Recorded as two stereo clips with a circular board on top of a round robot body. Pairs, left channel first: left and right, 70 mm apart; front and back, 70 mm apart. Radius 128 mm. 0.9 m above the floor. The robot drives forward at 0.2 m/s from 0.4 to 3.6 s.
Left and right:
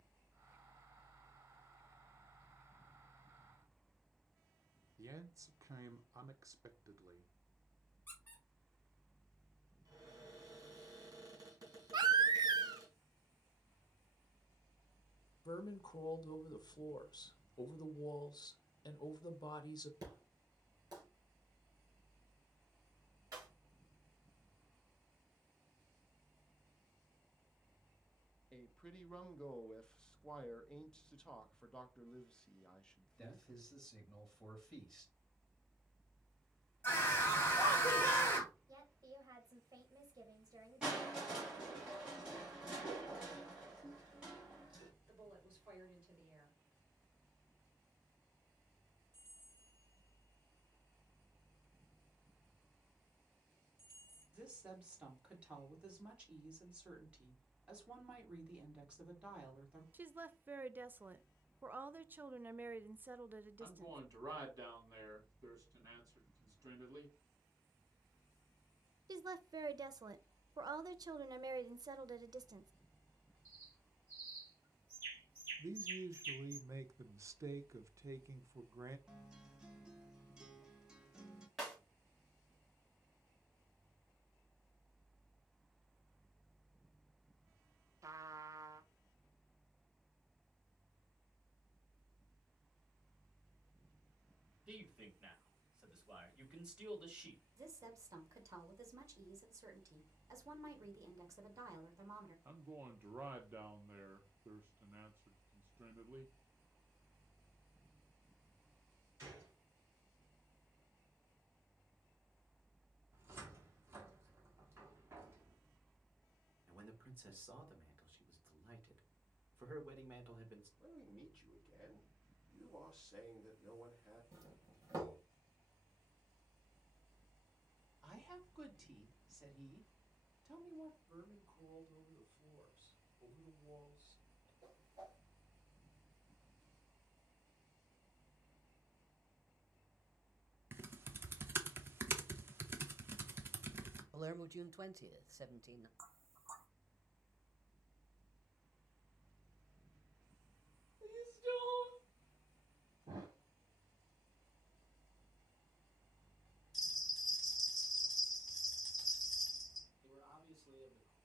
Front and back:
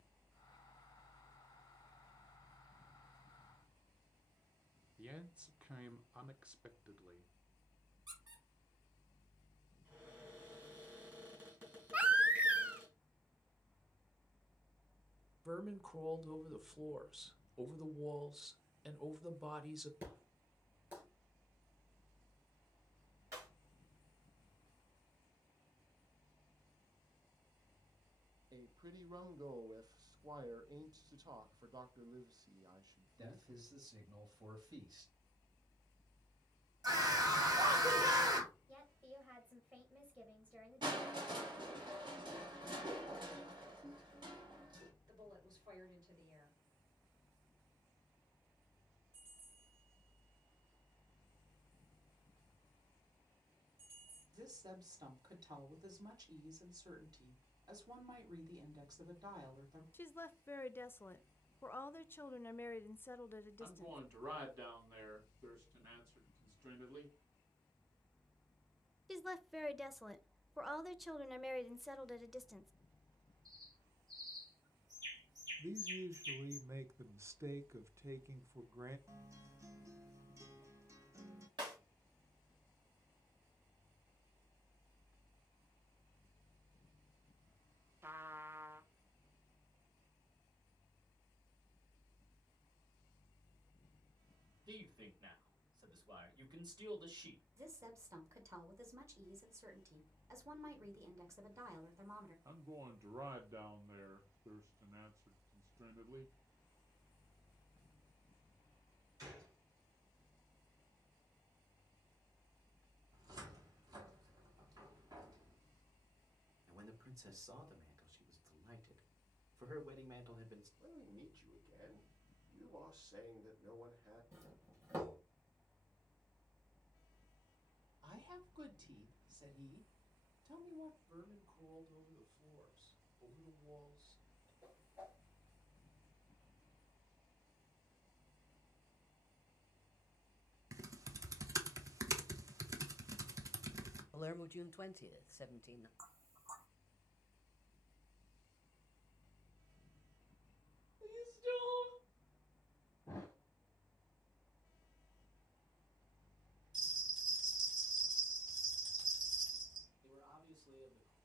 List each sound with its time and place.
5.0 s a man speaking: 110° right, 0.6 m
8.1 s a squeak: 155° left, 1.6 m
9.8 s a cupboard door: 125° right, 2.5 m
11.9 s a baby crying: 110° right, 0.5 m
15.4 s a woman speaking: 95° left, 0.8 m
20.0 s an explosion: 120° right, 3 m
23.3 s breaking glass: 135° right, 3 m
28.5 s a man speaking: 170° left, 0.8 m
33.2 s a man speaking: 175° left, 2 m
36.8 s a scream: 150° left, 1.7 m
38.7 s a woman speaking: 120° right, 1.3 m
40.8 s crushing: 170° right, 1.7 m
45.1 s a woman speaking: 150° right, 3 m
49.1 s a bell: 125° right, 3.5 m
54.3 s a woman speaking: 165° right, 2 m
59.9 s a woman speaking: 40° right, 0.5 m
63.6 s a man speaking: 130° right, 3 m
69.1 s a woman speaking: 95° right, 0.6 m
73.5 s a bird: 150° right, 3.5 m
75.6 s a man speaking: 135° right, 0.7 m
79.1 s a guitar: 165° right, 1.2 m
81.6 s breaking glass: 175° right, 1.4 m
88.0 s a trumpet: 125° right, 0.5 m
94.7 s a man speaking: 165° right, 2.5 m
97.6 s a woman speaking: 135° right, 1.5 m
102.5 s a man speaking: 145° right, 0.7 m
109.2 s a gunshot: 140° right, 3.5 m
113.1 s a cupboard door: 145° right, 0.8 m
116.7 s a man speaking: 150° right, 2.0 m
120.8 s a man speaking: 160° right, 2.0 m
124.3 s a doorbell: 135° right, 2 m
128.0 s a woman speaking: 175° right, 1.6 m
131.1 s a woman speaking: 150° right, 3.5 m
134.6 s a whoosh: 115° right, 2 m
140.7 s typing on a keyboard: 145° right, 0.7 m
144.1 s a man speaking: 55° right, 0.5 m
146.0 s knocking: 140° right, 0.7 m
151.0 s crying: 145° right, 1.5 m
153.1 s a thud: 65° right, 0.7 m
156.7 s a bell: straight behind, 2 m
160.0 s a man speaking: 150° right, 2 m